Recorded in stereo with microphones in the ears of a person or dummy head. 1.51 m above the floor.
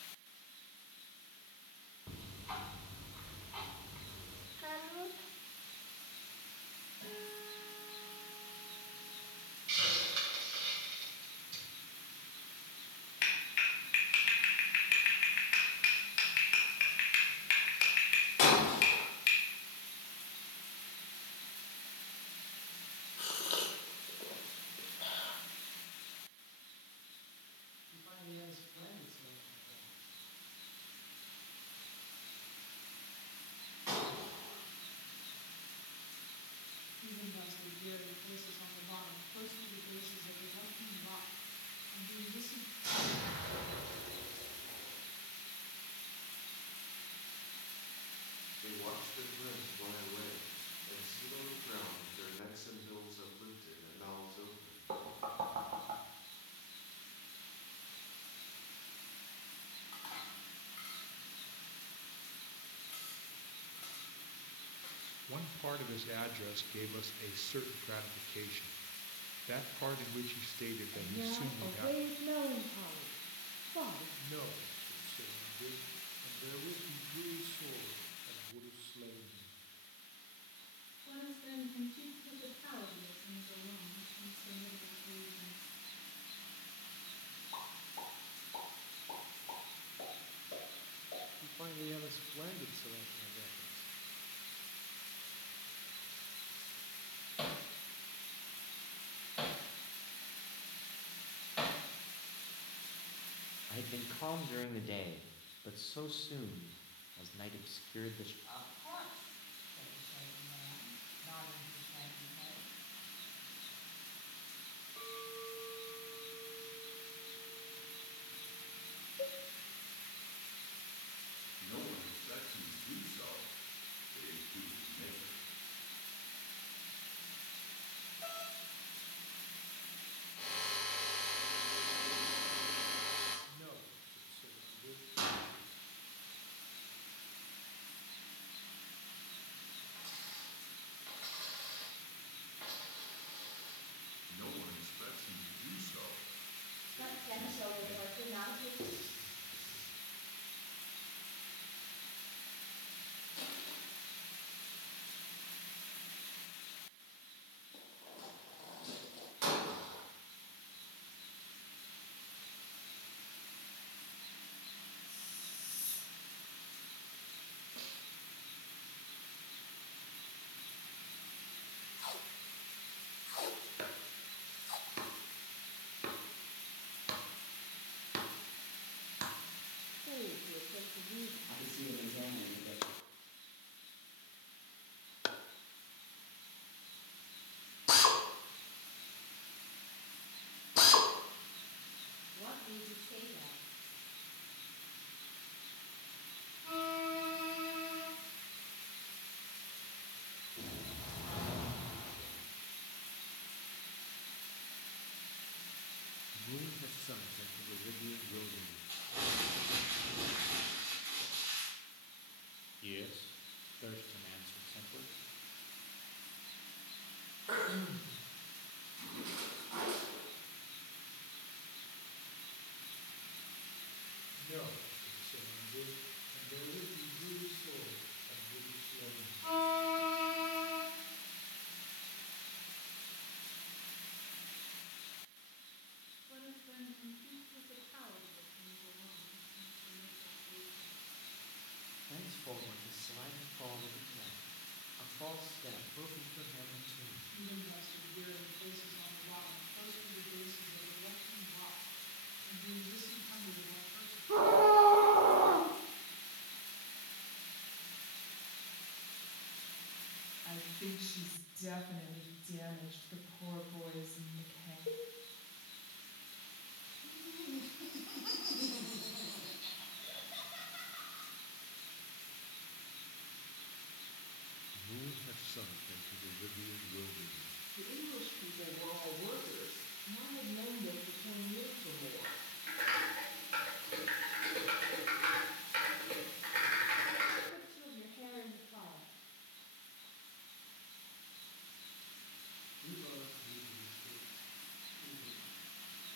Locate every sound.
2.1 s ticking: 5° right (ahead or behind), 4 m
4.5 s a child speaking: 15° right (ahead or behind), 0.7 m
7.0 s a guitar: 55° right (ahead or behind), 3 m
9.7 s a hiss: 70° right (ahead or behind), 3.5 m
13.2 s a clap: 45° left (ahead or behind), 0.8 m
18.4 s breaking glass: 50° left (ahead or behind), 1.5 m
23.2 s a gasp: 35° left (ahead or behind), 1.5 m
27.9 s a man speaking: 80° right, 4.5 m
33.9 s breaking glass: 10° right (ahead or behind), 3 m
37.0 s a woman speaking: 85° left, 2.5 m
42.8 s an explosion: 45° right (ahead or behind), 2 m
48.6 s a man speaking: 60° left (ahead or behind), 2.5 m
54.9 s knocking: 30° right (ahead or behind), 0.7 m
59.9 s dishes clattering: 30° left (ahead or behind), 0.7 m
65.3 s a man speaking: 55° right (ahead or behind), 0.6 m
70.9 s a woman speaking: 40° right (ahead or behind), 0.6 m
74.2 s a man speaking: 50° right (ahead or behind), 0.6 m
81.1 s a woman speaking: 30° left (ahead or behind), 2 m
87.5 s a pop: 60° left (ahead or behind), 3 m
91.4 s a man speaking: 15° right (ahead or behind), 0.5 m
97.4 s hammering: centre (ahead or behind), 1.1 m
103.7 s a man speaking: 20° left (ahead or behind), 0.8 m
108.4 s a woman speaking: 5° left (ahead or behind), 5 m
115.0 s a clink: 10° right (ahead or behind), 1.6 m
119.2 s a cowbell: 45° left (ahead or behind), 1.2 m
121.6 s a man speaking: 70° left (ahead or behind), 2.5 m
128.2 s a doorbell: 5° right (ahead or behind), 4 m
130.4 s a drill: 5° left (ahead or behind), 1.2 m
133.5 s a man speaking: 55° right (ahead or behind), 0.8 m
135.2 s a gunshot: 85° right, 1.6 m
139.9 s a dropped coin: 5° right (ahead or behind), 1.6 m
144.3 s a man speaking: 85° right, 1.5 m
147.0 s a woman speaking: 30° right (ahead or behind), 3 m
148.8 s writing: 45° right (ahead or behind), 2.5 m
153.4 s crushing: 40° left (ahead or behind), 1.3 m
157.7 s footsteps: 40° left (ahead or behind), 3.5 m; by 159.3 s 50° left (ahead or behind), 2.5 m
159.4 s breaking glass: 70° right (ahead or behind), 2.5 m
165.1 s a hiss: 40° left (ahead or behind), 2.5 m
167.8 s a snare drum: 65° right (ahead or behind), 0.6 m
172.0 s tape being pulled: 45° left (ahead or behind), 0.7 m
173.8 s chopping: 45° right (ahead or behind), 1.2 m
180.1 s a woman speaking: 35° right (ahead or behind), 0.7 m
181.5 s a man speaking: 80° right, 3 m
182.8 s chopping: 60° left (ahead or behind), 0.6 m
187.9 s a drill: 70° left (ahead or behind), 1.3 m
192.3 s a woman speaking: 35° right (ahead or behind), 1.4 m
196.6 s a violin: 75° left (ahead or behind), 4.5 m
200.6 s a whoosh: 25° left (ahead or behind), 2.5 m
206.3 s a man speaking: 55° left (ahead or behind), 0.8 m
208.9 s crumpling: 15° right (ahead or behind), 1.7 m
212.8 s a man speaking: 40° left (ahead or behind), 1.1 m
217.5 s throat clearing: 20° right (ahead or behind), 0.9 m
219.0 s a splash: 65° right (ahead or behind), 1.7 m
224.4 s a man speaking: 45° left (ahead or behind), 2.0 m
229.4 s a violin: 75° left (ahead or behind), 4 m
236.3 s a woman speaking: 10° right (ahead or behind), 1.2 m
242.1 s a man speaking: centre (ahead or behind), 1.6 m
247.3 s a woman speaking: 75° right (ahead or behind), 2.5 m
254.3 s a scream: 55° right (ahead or behind), 1.2 m
260.4 s a woman speaking: centre (ahead or behind), 2.5 m
264.9 s a cowbell: 55° left (ahead or behind), 0.8 m
267.0 s laughter: 5° left (ahead or behind), 3.5 m
270.0 s laughter: 5° left (ahead or behind), 5 m
274.7 s a man speaking: 35° left (ahead or behind), 0.8 m
277.8 s a woman speaking: 55° right (ahead or behind), 1.4 m
282.2 s typing on a keyboard: 40° right (ahead or behind), 2.5 m
287.5 s a woman speaking: 25° left (ahead or behind), 1.4 m
292.8 s a man speaking: 75° left (ahead or behind), 2 m